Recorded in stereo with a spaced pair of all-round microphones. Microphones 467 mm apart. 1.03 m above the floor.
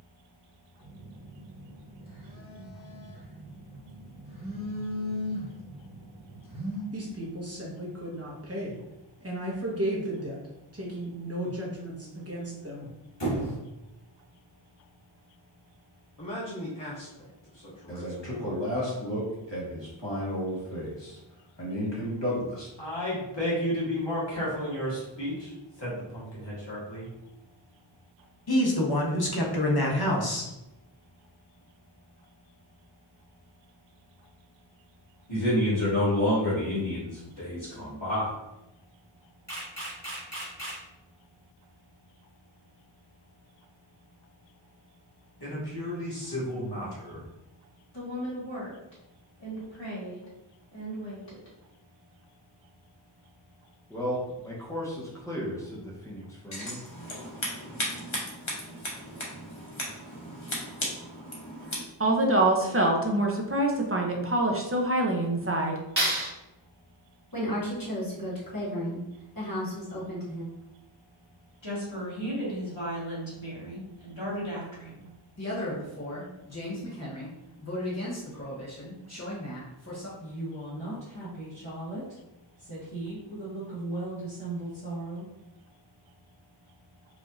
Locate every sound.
0.8 s a phone buzzing: 15° right (ahead or behind), 1.4 m
6.9 s a woman speaking: 30° right (ahead or behind), 1.1 m
13.2 s a squeak: 65° left (ahead or behind), 1.3 m
16.2 s a man speaking: 40° left (ahead or behind), 0.9 m
17.9 s a man speaking: 65° left (ahead or behind), 1.4 m
22.8 s a man speaking: 65° left (ahead or behind), 1.5 m
28.5 s a man speaking: 50° left (ahead or behind), 0.8 m
35.3 s a man speaking: 75° left (ahead or behind), 1.8 m
39.5 s a camera shutter: 60° left (ahead or behind), 1.9 m
45.4 s a man speaking: 55° left (ahead or behind), 1.6 m
47.9 s a woman speaking: 65° left (ahead or behind), 2.0 m
53.9 s a man speaking: 5° left (ahead or behind), 0.9 m
56.5 s scissors: 75° left (ahead or behind), 0.9 m
62.0 s a woman speaking: 30° right (ahead or behind), 0.6 m
66.0 s a clap: 75° right (ahead or behind), 1.6 m
67.3 s a woman speaking: 45° left (ahead or behind), 1.4 m
71.6 s a woman speaking: 75° left (ahead or behind), 1.7 m
75.4 s a man speaking: 35° left (ahead or behind), 1.0 m
80.2 s a woman speaking: 75° left (ahead or behind), 1.2 m